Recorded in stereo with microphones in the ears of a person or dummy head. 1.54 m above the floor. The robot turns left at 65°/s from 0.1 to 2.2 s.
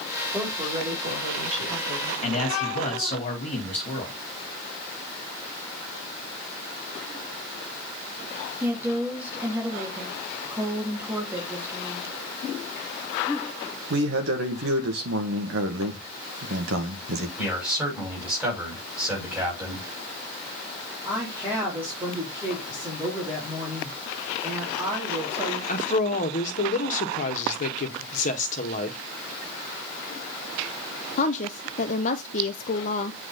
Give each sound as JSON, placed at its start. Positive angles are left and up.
{"t": 0.3, "sound": "a woman speaking", "azimuth_deg": -15, "distance_m": 3.0}
{"t": 2.2, "sound": "a man speaking", "side_deg": 40, "distance_m": 3.5}
{"t": 8.6, "sound": "a woman speaking", "side_deg": -10, "distance_m": 2.5}
{"t": 13.9, "sound": "a man speaking", "side_deg": -70, "distance_m": 1.8}
{"t": 17.4, "sound": "a man speaking", "side_deg": -10, "distance_m": 5.5}
{"t": 21.1, "sound": "a woman speaking", "side_deg": -10, "distance_m": 3.0}
{"t": 25.7, "sound": "a woman speaking", "side_deg": 45, "distance_m": 1.7}
{"t": 31.2, "sound": "a woman speaking", "side_deg": 45, "distance_m": 0.7}